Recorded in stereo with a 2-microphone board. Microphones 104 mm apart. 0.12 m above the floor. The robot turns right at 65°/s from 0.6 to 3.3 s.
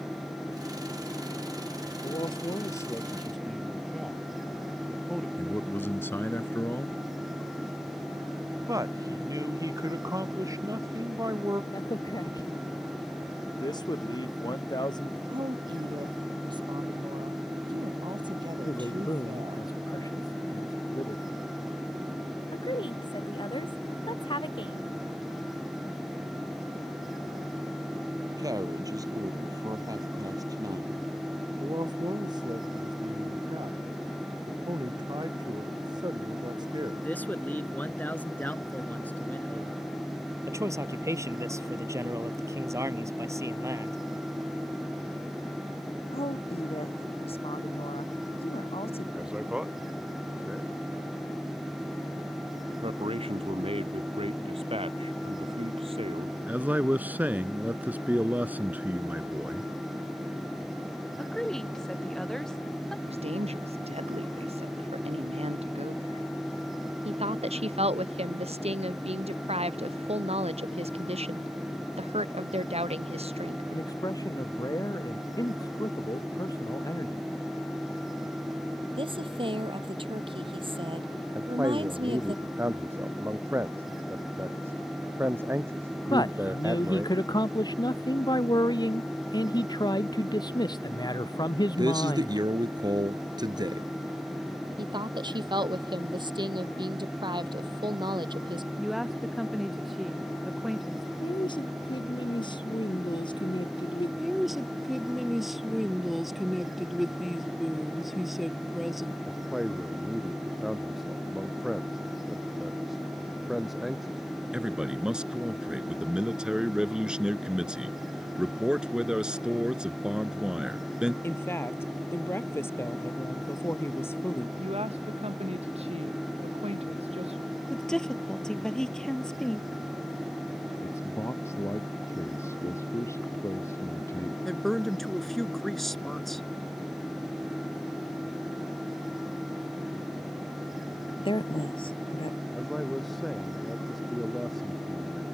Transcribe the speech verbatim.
Lost one is like just being shot. And what was inside after all? But he knew he could accomplish nothing by work. This would leave one thousand. Oh, Judith, responded Nora. You are altogether too fair. Agreed, said the others. Let's have a game. Carriage is good for half past nine. The lost one slept in the cab. The pony tied to it suddenly got scared. This would leave one thousand doubtful ones to win over. A choice occupation this for the general of the king's armies by sea and land. Oh, Edith, responded Nora. You are altogether. As I thought. Okay. Preparations were made with great dispatch, and the fleet sailed. As I was saying, let this be a lesson to you, my boy. Agreed, said the others. It's dangerous, deadly, they said, for any man to go. He thought that she felt with him the sting of being deprived of full knowledge of his condition, the hurt of their doubting his strength. An expression of rare and inexplicable personal energy. This affair of the turkey, he said, reminds me of the... found himself among friends, but friends anxious. But he knew he could accomplish nothing by worrying, and he tried to dismiss the matter from his mind. This is the era we call today. He thought that she felt with him the sting of being deprived of full knowledge of his... You asked the company to cheat, acquaintance. There's a good many swindles connected with... There's a good many swindles connected with these boons, he said present. Philo immediately found himself among friends, but friends anxious. Everybody must cooperate with the Military Revolutionary Committee. Report where there are stores of barbed wire. Then, in fact, the breakfast bell had rung before he was fully. You asked the company to cheat. Acquaintance just with difficulty, but he can speak. Its box-like case was first placed on the table. I burned him to a few grease spots. There it was. As I was saying, let this be a lesson.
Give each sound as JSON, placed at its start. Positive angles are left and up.
{"t": 2.0, "sound": "a man speaking", "azimuth_deg": 100}
{"t": 5.4, "sound": "a man speaking", "side_deg": 20}
{"t": 8.6, "sound": "a man speaking", "side_deg": -35}
{"t": 11.7, "sound": "a crack", "side_deg": 40}
{"t": 13.6, "sound": "a man speaking", "side_deg": 45}
{"t": 15.3, "sound": "a woman speaking", "side_deg": -50}
{"t": 18.6, "sound": "a man speaking", "side_deg": 35}
{"t": 22.5, "sound": "a woman speaking", "side_deg": 50}
{"t": 28.3, "sound": "a woman speaking", "side_deg": -35}
{"t": 31.6, "sound": "a man speaking", "side_deg": -40}
{"t": 37.0, "sound": "a man speaking", "side_deg": 15}
{"t": 40.5, "sound": "a man speaking", "side_deg": -30}
{"t": 46.1, "sound": "a woman speaking", "side_deg": 70}
{"t": 49.1, "sound": "a man speaking", "side_deg": -10}
{"t": 52.7, "sound": "a man speaking", "side_deg": -65}
{"t": 56.5, "sound": "a man speaking", "side_deg": -15}
{"t": 61.2, "sound": "a woman speaking", "side_deg": 5}
{"t": 63.1, "sound": "a woman speaking", "side_deg": -85}
{"t": 67.0, "sound": "a woman speaking", "side_deg": -80}
{"t": 73.7, "sound": "a man speaking", "side_deg": 35}
{"t": 79.0, "sound": "a woman speaking", "side_deg": -55}
{"t": 81.3, "sound": "a man speaking", "side_deg": -20}
{"t": 86.0, "sound": "a man speaking", "side_deg": 45}
{"t": 91.8, "sound": "a man speaking", "side_deg": -45}
{"t": 94.8, "sound": "a woman speaking", "side_deg": -45}
{"t": 98.8, "sound": "a woman speaking", "side_deg": 0}
{"t": 101.2, "sound": "a woman speaking", "side_deg": 50}
{"t": 104.2, "sound": "a woman speaking", "side_deg": 0}
{"t": 109.3, "sound": "a man speaking", "side_deg": 0}
{"t": 114.5, "sound": "a man speaking", "side_deg": -10}
{"t": 121.2, "sound": "a woman speaking", "side_deg": 25}
{"t": 124.6, "sound": "a woman speaking", "side_deg": -85}
{"t": 127.7, "sound": "a woman speaking", "side_deg": 5}
{"t": 130.8, "sound": "a man speaking", "side_deg": 25}
{"t": 134.4, "sound": "a woman speaking", "side_deg": 0}
{"t": 141.2, "sound": "a woman speaking", "side_deg": 55}
{"t": 142.5, "sound": "a man speaking", "side_deg": 0}